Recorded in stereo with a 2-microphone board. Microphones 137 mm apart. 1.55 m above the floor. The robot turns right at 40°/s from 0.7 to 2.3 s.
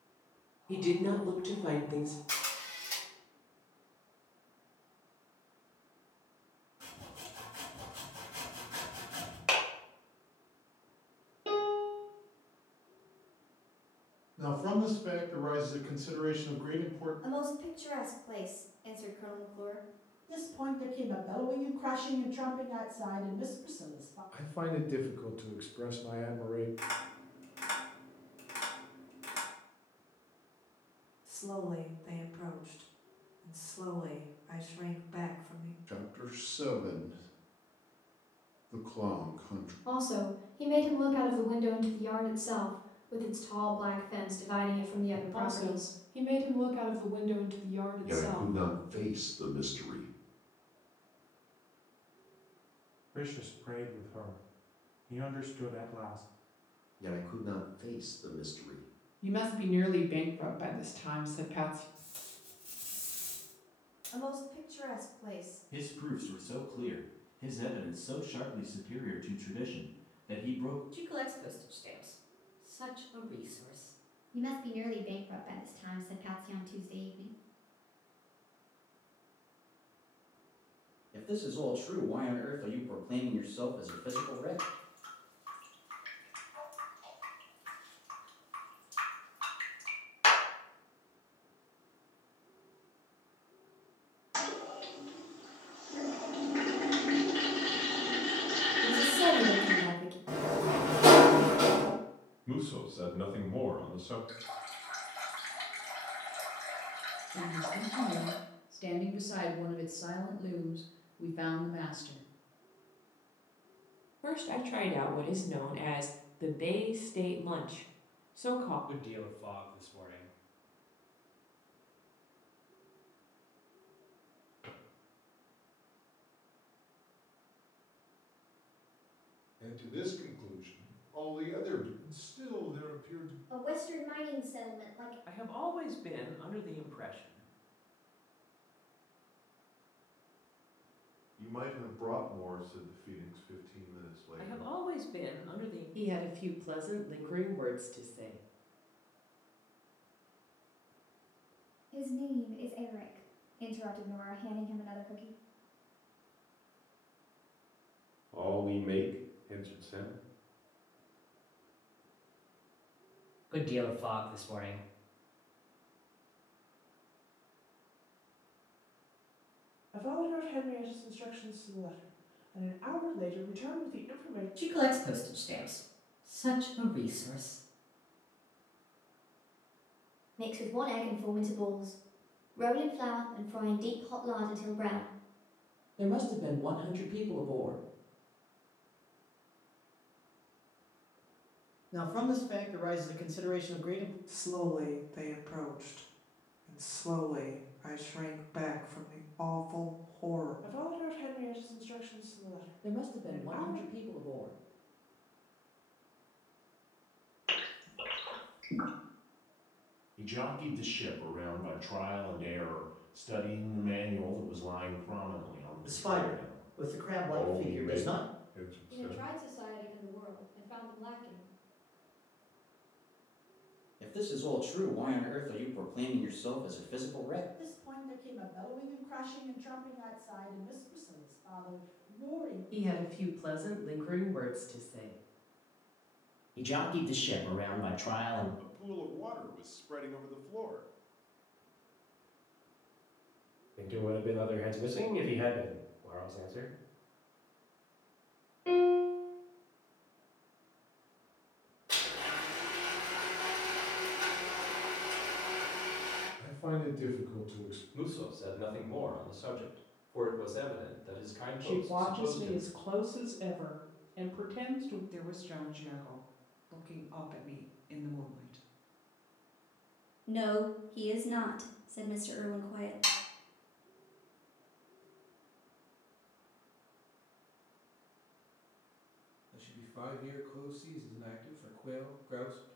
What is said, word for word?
He did not look to find things. Now from this fact arises a consideration of great importance. A most picturesque place, answered Colonel McClure. At this point there came a bellowing and crashing and trumping outside, and Miss Priscilla's father. I find it difficult to express my admiration. Slowly they approached, and slowly I shrank back from the... Chapter seven. The Clown Country. Also, he made him look out of the window into the yard itself, with its tall black fence dividing it from the other properties. Also, he made him look out of the window into the yard itself. Yet I could not face the mystery. Precious prayed with her. He understood at last. Yet I could not face the mystery. You must be nearly bankrupt by this time, said Patsy. A most picturesque place. His proofs were so clear, his evidence so sharply superior to tradition, that he broke... She collects postage stamps. Such a resource. You must be nearly bankrupt by this time, said Patsy on Tuesday evening. If this is all true, why on earth are you proclaiming yourself as a physical wreck? Musso said nothing more on the subject. In his canoe, standing beside one of its silent looms, we found the master. First, I tried out what is known as the Bay State Lunch, so-called. Good deal of fog this morning. And to this conclusion, all the other, still there appeared a western mining settlement like... I have always been under the impression. You might have brought more, said the Phoenix fifteen minutes later. I have always been under the... He had a few pleasant, lingering words to say. His name is Eric, interrupted Nora, handing him another cookie. All we make, answered Sam. Good deal of fog this morning. I followed out Henrietta's instructions to the letter, and an hour later returned with the information. She collects postage stamps. Such a resource. Mix with one egg and form into balls. Roll in flour and fry in deep hot lard until brown. There must have been one hundred people aboard. Now from this fact arises a consideration of great importance. Slowly they approached, and slowly I shrank back from the awful horror. I followed out Henrietta's instructions to the letter. There must have been one hundred people aboard. He jockeyed the ship around by trial and error, studying the manual that was lying prominently on the... The spider, with the crab-like oh, figure, does not... He had tried society in the world and found them lacking. If this is all true, why on earth are you proclaiming yourself as a physical wreck? At this point there came a bellowing and crashing and trumping outside, and Miss Priscilla's father, roaring. He had a few pleasant, lingering words to say. He jockeyed the ship around by trial and... A pool of water was spreading over the floor. Think there would have been other heads missing if he had been, Quarles answered. I find it difficult to explain. Musso said nothing more on the subject, for it was evident that his kind host... She watches me as close as ever, and pretends to... There was John Jekyll, looking up at me in the moonlight. No, he is not, said Mister Irwin quietly. There should be five-year close seasons inactive for quail, grouse,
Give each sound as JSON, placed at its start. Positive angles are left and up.
{"t": 0.7, "sound": "a woman speaking", "azimuth_deg": 85, "distance_m": 1.2}
{"t": 2.3, "sound": "a camera shutter", "side_deg": 20, "distance_m": 1.3}
{"t": 6.8, "sound": "sawing", "side_deg": -30, "distance_m": 1.3}
{"t": 9.5, "sound": "a clap", "side_deg": -5, "distance_m": 0.8}
{"t": 11.5, "sound": "a piano", "side_deg": -45, "distance_m": 0.6}
{"t": 14.4, "sound": "a man speaking", "side_deg": -25, "distance_m": 1.1}
{"t": 17.2, "sound": "a woman speaking", "side_deg": 40, "distance_m": 0.9}
{"t": 20.3, "sound": "a woman speaking", "side_deg": -40, "distance_m": 1.4}
{"t": 24.3, "sound": "a man speaking", "side_deg": 15, "distance_m": 0.5}
{"t": 26.8, "sound": "tapping", "side_deg": -20, "distance_m": 1.2}
{"t": 31.2, "sound": "a woman speaking", "side_deg": 10, "distance_m": 0.9}
{"t": 35.9, "sound": "a man speaking", "side_deg": -15, "distance_m": 0.7}
{"t": 39.9, "sound": "a woman speaking", "side_deg": 30, "distance_m": 1.0}
{"t": 45.3, "sound": "a woman speaking", "side_deg": -55, "distance_m": 0.7}
{"t": 48.0, "sound": "a man speaking", "side_deg": -55, "distance_m": 0.8}
{"t": 53.1, "sound": "a man speaking", "side_deg": -5, "distance_m": 1.1}
{"t": 57.0, "sound": "a man speaking", "side_deg": 30, "distance_m": 0.7}
{"t": 59.2, "sound": "a woman speaking", "side_deg": 55, "distance_m": 0.7}
{"t": 62.0, "sound": "tape being pulled", "side_deg": -40, "distance_m": 1.2}
{"t": 64.1, "sound": "a woman speaking", "side_deg": 30, "distance_m": 1.4}
{"t": 65.7, "sound": "a man speaking", "side_deg": 30, "distance_m": 1.4}
{"t": 70.9, "sound": "a man speaking", "side_deg": -35, "distance_m": 0.9}
{"t": 74.3, "sound": "a woman speaking", "side_deg": -75, "distance_m": 0.8}
{"t": 81.1, "sound": "a man speaking", "side_deg": -10, "distance_m": 1.0}
{"t": 83.9, "sound": "a running tap", "side_deg": -35, "distance_m": 1.5}
{"t": 90.2, "sound": "a clap", "side_deg": 50, "distance_m": 0.7}
{"t": 94.3, "sound": "a toilet flushing", "side_deg": -25, "distance_m": 1.3}
{"t": 98.8, "sound": "a woman speaking", "side_deg": -60, "distance_m": 0.6}
{"t": 100.3, "sound": "a sliding door", "side_deg": -25, "distance_m": 0.9}
{"t": 102.5, "sound": "a man speaking", "side_deg": -10, "distance_m": 1.0}
{"t": 104.3, "sound": "a running tap", "side_deg": 20, "distance_m": 0.9}
{"t": 107.3, "sound": "a woman speaking", "side_deg": 70, "distance_m": 0.7}
{"t": 114.2, "sound": "a woman speaking", "side_deg": 70, "distance_m": 0.5}
{"t": 118.9, "sound": "a man speaking", "side_deg": 45, "distance_m": 0.6}
{"t": 124.6, "sound": "a drawer", "side_deg": 10, "distance_m": 1.5}
{"t": 129.6, "sound": "a man speaking", "side_deg": 30, "distance_m": 0.9}
{"t": 132.0, "sound": "a man speaking", "side_deg": -40, "distance_m": 0.6}
{"t": 133.5, "sound": "a woman speaking", "side_deg": -60, "distance_m": 1.1}
{"t": 135.3, "sound": "a man speaking", "side_deg": 10, "distance_m": 0.6}
{"t": 141.4, "sound": "a man speaking", "side_deg": -25, "distance_m": 0.9}
{"t": 144.4, "sound": "a man speaking", "side_deg": 30, "distance_m": 0.6}
{"t": 145.9, "sound": "a woman speaking", "side_deg": -70, "distance_m": 0.5}
{"t": 151.9, "sound": "a woman speaking", "side_deg": 10, "distance_m": 0.8}
{"t": 158.3, "sound": "a man speaking", "side_deg": -35, "distance_m": 0.7}
{"t": 163.5, "sound": "a man speaking", "side_deg": -5, "distance_m": 0.9}
{"t": 169.9, "sound": "a woman speaking", "side_deg": -50, "distance_m": 1.2}
{"t": 174.6, "sound": "a man speaking", "side_deg": -45, "distance_m": 1.3}
{"t": 180.4, "sound": "a woman speaking", "side_deg": -5, "distance_m": 0.8}
{"t": 186.0, "sound": "a woman speaking", "side_deg": -40, "distance_m": 1.1}
{"t": 191.9, "sound": "a man speaking", "side_deg": 25, "distance_m": 0.6}
{"t": 194.3, "sound": "a woman speaking", "side_deg": 5, "distance_m": 0.6}
{"t": 200.6, "sound": "a woman speaking", "side_deg": 45, "distance_m": 0.6}
{"t": 202.8, "sound": "a woman speaking", "side_deg": 20, "distance_m": 0.7}
{"t": 207.5, "sound": "a gasp", "side_deg": -20, "distance_m": 1.2}
{"t": 210.2, "sound": "a man speaking", "side_deg": -55, "distance_m": 1.2}
{"t": 215.8, "sound": "a man speaking", "side_deg": -20, "distance_m": 0.9}
{"t": 217.3, "sound": "a man speaking", "side_deg": 25, "distance_m": 1.1}
{"t": 218.9, "sound": "a woman speaking", "side_deg": 45, "distance_m": 0.8}
{"t": 224.0, "sound": "a man speaking", "side_deg": 55, "distance_m": 0.9}
{"t": 227.6, "sound": "a woman speaking", "side_deg": 10, "distance_m": 1.2}
{"t": 232.7, "sound": "a woman speaking", "side_deg": 5, "distance_m": 1.0}
{"t": 236.6, "sound": "a man speaking", "side_deg": 50, "distance_m": 0.6}
{"t": 238.6, "sound": "a man speaking", "side_deg": 0, "distance_m": 0.5}
{"t": 243.8, "sound": "a man speaking", "side_deg": -30, "distance_m": 1.0}
{"t": 248.7, "sound": "a piano", "side_deg": 15, "distance_m": 1.0}
{"t": 251.9, "sound": "a blender", "side_deg": -30, "distance_m": 1.1}
{"t": 256.4, "sound": "a man speaking", "side_deg": 40, "distance_m": 1.1}
{"t": 257.9, "sound": "a man speaking", "side_deg": 30, "distance_m": 1.1}
{"t": 261.6, "sound": "a woman speaking", "side_deg": -45, "distance_m": 0.5}
{"t": 265.1, "sound": "a woman speaking", "side_deg": -10, "distance_m": 0.5}
{"t": 270.3, "sound": "a woman speaking", "side_deg": 50, "distance_m": 0.6}
{"t": 273.0, "sound": "sawing", "side_deg": 25, "distance_m": 1.3}
{"t": 279.5, "sound": "a man speaking", "side_deg": -45, "distance_m": 1.3}